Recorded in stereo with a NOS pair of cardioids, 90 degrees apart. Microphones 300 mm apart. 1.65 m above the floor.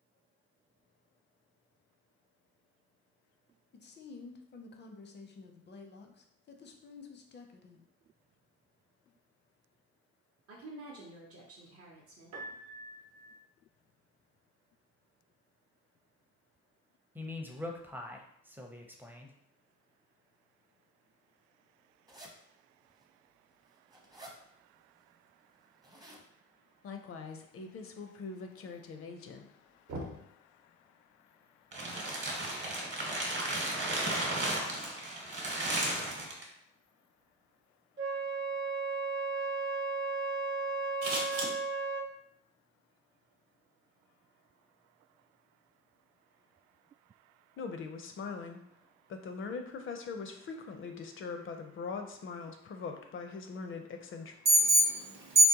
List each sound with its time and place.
3.7 s a woman speaking: 35° left, 0.6 m
10.5 s a woman speaking: 50° right, 0.7 m
12.3 s a piano: 60° right, 0.8 m
17.1 s a man speaking: 5° right, 0.6 m
22.1 s a zipper: 15° right, 0.7 m
26.8 s a woman speaking: 45° left, 0.5 m
29.9 s knocking: 70° right, 0.9 m
31.7 s crumpling: 40° right, 1.1 m
38.0 s a flute: 40° right, 0.8 m
41.0 s scissors: 60° right, 1.0 m
47.6 s a woman speaking: 45° left, 0.5 m
54.5 s an alarm: 45° right, 0.7 m